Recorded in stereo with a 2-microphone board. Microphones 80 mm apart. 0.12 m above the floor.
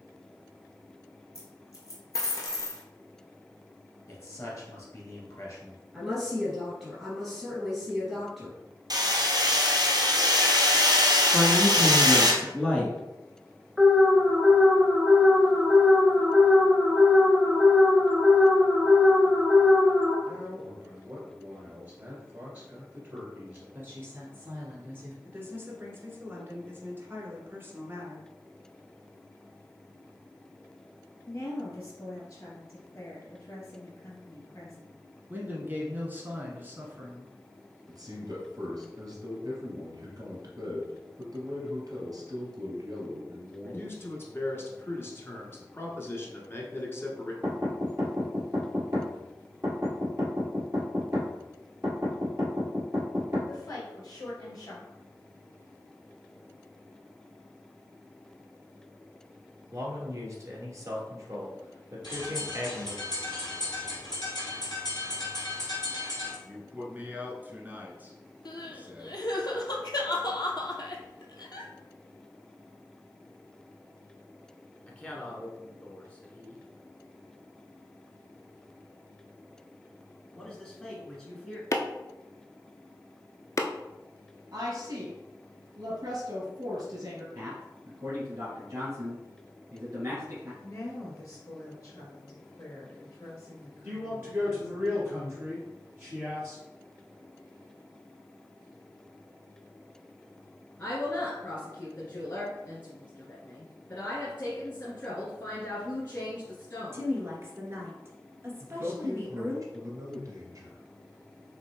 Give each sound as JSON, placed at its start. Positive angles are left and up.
{"t": 1.4, "sound": "a dropped coin", "side_deg": 50, "distance_m": 2.0}
{"t": 4.1, "sound": "a man speaking", "side_deg": 45, "distance_m": 2.0}
{"t": 5.9, "sound": "a woman speaking", "side_deg": 0, "distance_m": 2.0}
{"t": 8.9, "sound": "hammering", "side_deg": -60, "distance_m": 0.9}
{"t": 11.3, "sound": "a woman speaking", "side_deg": 10, "distance_m": 1.2}
{"t": 13.8, "sound": "an alarm", "side_deg": -5, "distance_m": 0.9}
{"t": 20.3, "sound": "a man speaking", "side_deg": -20, "distance_m": 2.0}
{"t": 23.7, "sound": "a woman speaking", "side_deg": -25, "distance_m": 2.5}
{"t": 25.2, "sound": "a woman speaking", "side_deg": -25, "distance_m": 1.4}
{"t": 31.3, "sound": "a woman speaking", "side_deg": 45, "distance_m": 2.5}
{"t": 35.3, "sound": "a man speaking", "side_deg": -25, "distance_m": 1.4}
{"t": 37.9, "sound": "a man speaking", "side_deg": -50, "distance_m": 2.0}
{"t": 43.6, "sound": "a man speaking", "side_deg": 30, "distance_m": 1.2}
{"t": 47.4, "sound": "knocking", "side_deg": -40, "distance_m": 2.5}
{"t": 53.5, "sound": "a woman speaking", "side_deg": 55, "distance_m": 2.5}
{"t": 59.7, "sound": "a man speaking", "side_deg": -40, "distance_m": 1.8}
{"t": 62.0, "sound": "a bird", "side_deg": 60, "distance_m": 2.5}
{"t": 66.5, "sound": "a man speaking", "side_deg": -20, "distance_m": 1.1}
{"t": 68.5, "sound": "crying", "side_deg": 65, "distance_m": 0.8}
{"t": 74.9, "sound": "a man speaking", "side_deg": 15, "distance_m": 1.1}
{"t": 80.3, "sound": "a man speaking", "side_deg": 10, "distance_m": 1.4}
{"t": 81.7, "sound": "chopping", "side_deg": 45, "distance_m": 0.5}
{"t": 84.5, "sound": "a woman speaking", "side_deg": -50, "distance_m": 2.5}
{"t": 87.3, "sound": "a man speaking", "side_deg": -40, "distance_m": 2.0}
{"t": 90.6, "sound": "a woman speaking", "side_deg": 45, "distance_m": 2.0}
{"t": 93.8, "sound": "a man speaking", "side_deg": -30, "distance_m": 2.0}
{"t": 100.8, "sound": "a woman speaking", "side_deg": 30, "distance_m": 2.0}
{"t": 106.9, "sound": "a woman speaking", "side_deg": -30, "distance_m": 1.6}
{"t": 108.6, "sound": "a man speaking", "side_deg": -40, "distance_m": 1.9}